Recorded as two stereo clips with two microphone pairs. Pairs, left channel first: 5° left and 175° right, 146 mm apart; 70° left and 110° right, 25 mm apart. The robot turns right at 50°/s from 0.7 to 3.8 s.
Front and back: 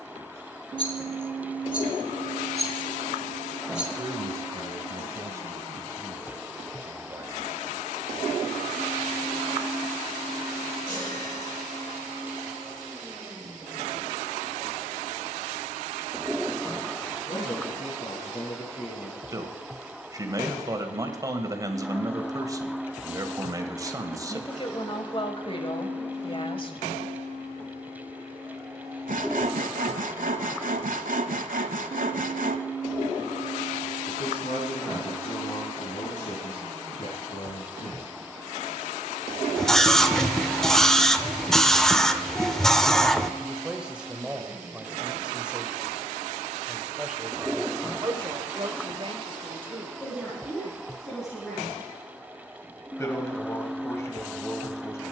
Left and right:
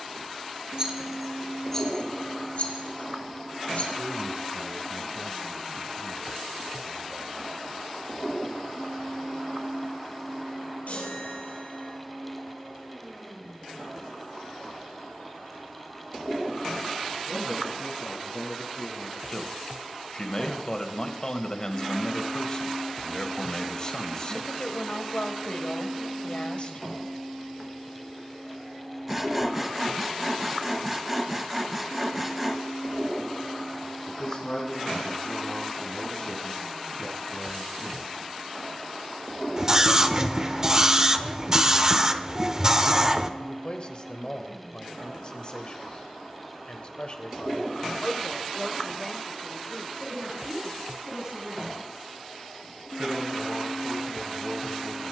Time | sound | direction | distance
0.8 | a rattle | 50° right | 3 m
4.0 | a man speaking | 110° right | 1.8 m
10.9 | a chime | 70° left | 7 m
17.3 | a man speaking | 35° left | 6.5 m
19.3 | a man speaking | 125° left | 1.8 m
24.3 | a woman speaking | 45° left | 1.9 m
29.1 | sawing | 175° left | 0.9 m
34.1 | a man speaking | 15° left | 3.5 m
39.6 | a scream | 80° right | 0.9 m
43.4 | a man speaking | 105° left | 1.3 m
48.0 | a woman speaking | 150° left | 1.8 m
50.0 | a woman speaking | 85° right | 7 m
53.0 | a man speaking | 65° right | 2.5 m